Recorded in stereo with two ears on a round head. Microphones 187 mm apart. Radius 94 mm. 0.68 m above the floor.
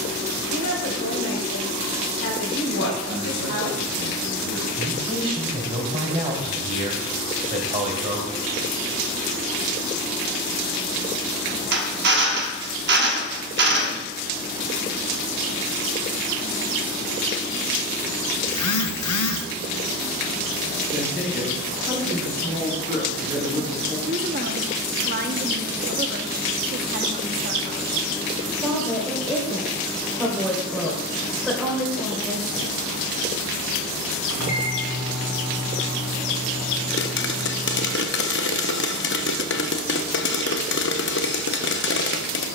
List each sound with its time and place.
0.5 s a woman speaking: 70° left (ahead or behind), 1.9 m
2.7 s a man speaking: 75° left (ahead or behind), 3.5 m
4.8 s a man speaking: 30° right (ahead or behind), 3.5 m
11.7 s a drill: 55° right (ahead or behind), 1.0 m
18.5 s a phone buzzing: 80° left, 0.6 m
20.9 s a man speaking: 15° right (ahead or behind), 4.5 m
24.1 s a woman speaking: 45° right (ahead or behind), 1.0 m
28.6 s a woman speaking: centre (ahead or behind), 2 m
34.3 s a microwave: 80° left, 2 m
36.9 s a pop: 55° left (ahead or behind), 0.6 m